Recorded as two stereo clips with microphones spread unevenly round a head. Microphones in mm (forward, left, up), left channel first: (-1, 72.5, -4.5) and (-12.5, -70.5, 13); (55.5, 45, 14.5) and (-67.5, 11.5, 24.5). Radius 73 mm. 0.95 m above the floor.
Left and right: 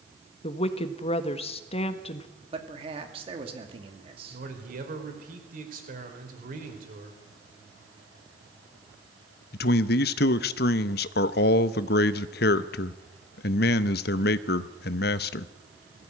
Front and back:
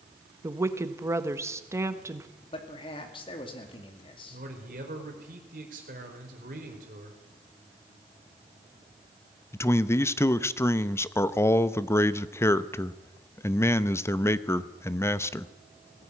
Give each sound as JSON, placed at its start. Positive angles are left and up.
{"t": 0.4, "sound": "a woman speaking", "azimuth_deg": 125, "distance_m": 1.4}
{"t": 2.5, "sound": "a man speaking", "azimuth_deg": -35, "distance_m": 2.5}
{"t": 4.3, "sound": "a man speaking", "azimuth_deg": -130, "distance_m": 4.0}
{"t": 9.5, "sound": "a man speaking", "azimuth_deg": 85, "distance_m": 0.7}